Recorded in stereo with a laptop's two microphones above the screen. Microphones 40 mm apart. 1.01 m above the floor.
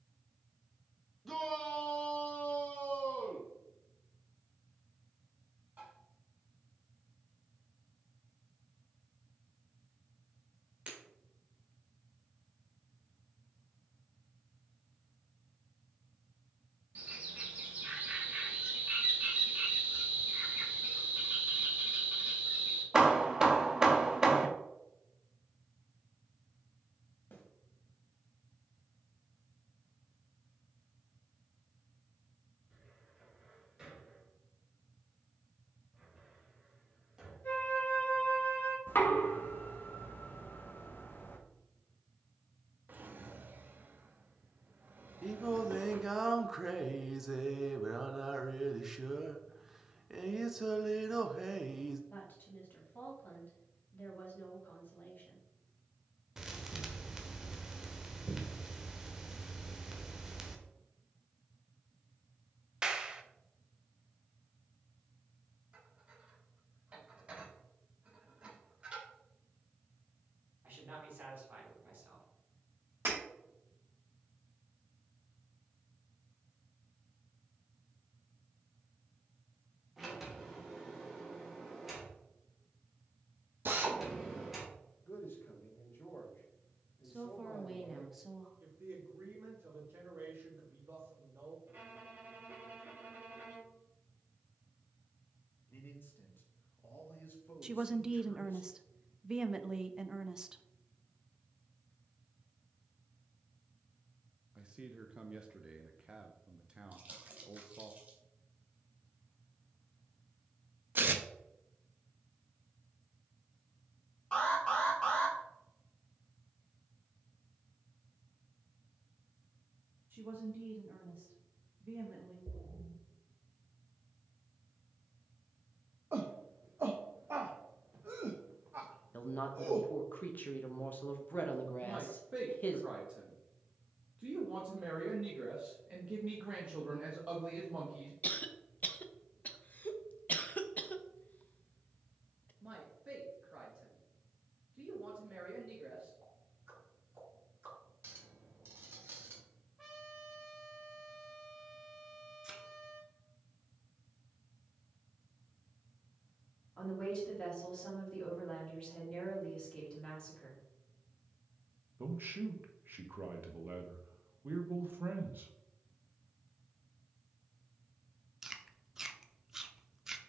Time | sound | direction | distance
1.2 | a shout | centre (ahead or behind) | 1.2 m
5.8 | tapping | 50° right (ahead or behind) | 2.5 m
10.9 | breaking glass | 35° right (ahead or behind) | 1.8 m
16.9 | a bird | 45° right (ahead or behind) | 2 m
22.9 | hammering | 15° right (ahead or behind) | 0.7 m
27.3 | a snare drum | 50° left (ahead or behind) | 1.3 m
32.7 | a cupboard door | 20° right (ahead or behind) | 1.8 m
37.4 | a flute | 55° left (ahead or behind) | 1.5 m
38.9 | knocking | 55° left (ahead or behind) | 0.9 m
42.9 | a drawer | 50° right (ahead or behind) | 0.8 m
45.2 | singing | 10° right (ahead or behind) | 0.7 m
52.1 | a woman speaking | 50° left (ahead or behind) | 2.5 m
56.4 | a thud | 15° right (ahead or behind) | 0.9 m
62.8 | a clap | 20° right (ahead or behind) | 0.7 m
65.7 | dishes clattering | 30° right (ahead or behind) | 1.7 m
70.6 | a man speaking | 60° right (ahead or behind) | 3 m
73.0 | breaking glass | 85° right | 2.5 m
80.0 | a sliding door | 5° right (ahead or behind) | 1.6 m
83.7 | a drill | 65° right (ahead or behind) | 1.0 m
85.1 | a man speaking | 70° left (ahead or behind) | 1.9 m
87.0 | a woman speaking | 5° right (ahead or behind) | 1.0 m
88.6 | a man speaking | 75° right (ahead or behind) | 2 m
91.7 | a violin | 65° right (ahead or behind) | 1.8 m
95.7 | a man speaking | 60° left (ahead or behind) | 1.3 m
97.6 | a woman speaking | 15° right (ahead or behind) | 0.7 m
104.5 | a man speaking | 25° right (ahead or behind) | 0.5 m
106.9 | crumpling | 40° right (ahead or behind) | 3 m
111.0 | tearing paper | 60° right (ahead or behind) | 0.5 m
114.3 | an alarm | 25° left (ahead or behind) | 2.5 m
120.1 | a woman speaking | 60° right (ahead or behind) | 0.9 m
122.5 | a splash | 50° right (ahead or behind) | 1.2 m
126.1 | a shout | 75° right (ahead or behind) | 0.6 m
129.1 | a woman speaking | 50° left (ahead or behind) | 1.0 m
131.8 | a man speaking | 35° right (ahead or behind) | 0.9 m
138.2 | a cough | 45° left (ahead or behind) | 0.6 m
142.6 | a man speaking | 30° right (ahead or behind) | 1.8 m
146.2 | ticking | 65° right (ahead or behind) | 3 m
148.0 | a clink | 70° right (ahead or behind) | 1.2 m
149.8 | a trumpet | 10° right (ahead or behind) | 1.9 m
152.4 | a thud | 20° right (ahead or behind) | 1.3 m
156.8 | a woman speaking | 25° left (ahead or behind) | 2 m
162.0 | a man speaking | 60° right (ahead or behind) | 0.9 m
168.4 | chewing | 10° right (ahead or behind) | 0.6 m